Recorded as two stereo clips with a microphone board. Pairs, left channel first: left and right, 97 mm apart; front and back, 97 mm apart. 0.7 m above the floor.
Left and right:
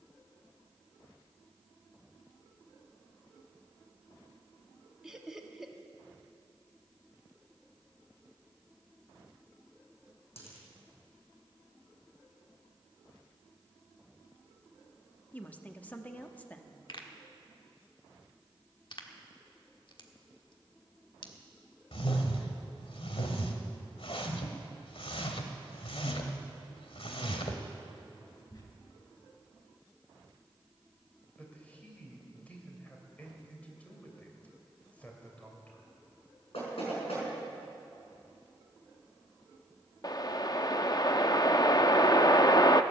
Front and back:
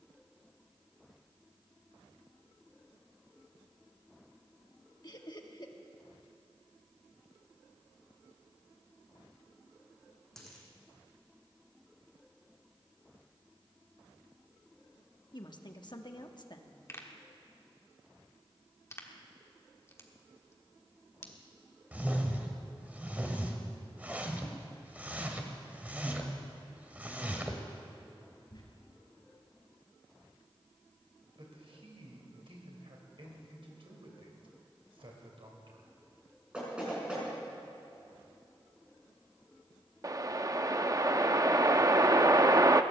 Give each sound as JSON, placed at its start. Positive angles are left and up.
{"t": 5.0, "sound": "laughter", "azimuth_deg": -10, "distance_m": 1.5}
{"t": 10.4, "sound": "a dropped coin", "azimuth_deg": 85, "distance_m": 3.5}
{"t": 15.3, "sound": "a woman speaking", "azimuth_deg": 20, "distance_m": 1.0}
{"t": 16.9, "sound": "a pop", "azimuth_deg": 60, "distance_m": 1.3}
{"t": 21.9, "sound": "a whoosh", "azimuth_deg": 105, "distance_m": 1.5}
{"t": 28.5, "sound": "a squeak", "azimuth_deg": 40, "distance_m": 4.0}
{"t": 31.4, "sound": "a man speaking", "azimuth_deg": 165, "distance_m": 3.0}
{"t": 36.5, "sound": "knocking", "azimuth_deg": 100, "distance_m": 5.0}
{"t": 40.0, "sound": "a whoosh", "azimuth_deg": 130, "distance_m": 0.5}